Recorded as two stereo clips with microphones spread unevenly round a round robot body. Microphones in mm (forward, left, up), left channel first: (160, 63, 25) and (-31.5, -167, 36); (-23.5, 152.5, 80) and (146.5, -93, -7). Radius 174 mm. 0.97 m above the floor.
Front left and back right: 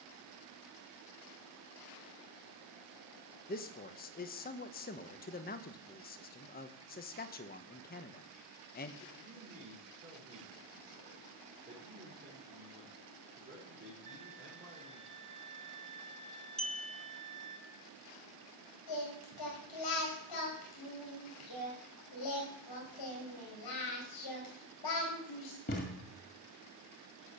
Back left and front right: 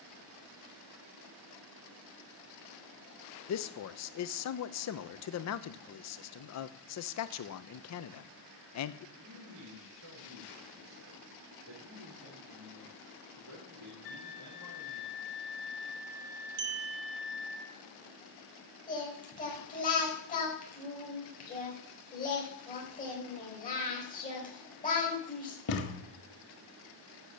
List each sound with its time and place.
3.5 s a man speaking: 95° left, 0.9 m
9.2 s a man speaking: 70° right, 4 m
14.0 s a flute: 110° left, 3 m
16.6 s a clink: 40° right, 1.8 m
18.9 s singing: 60° left, 5 m
25.7 s a thud: 115° left, 1.8 m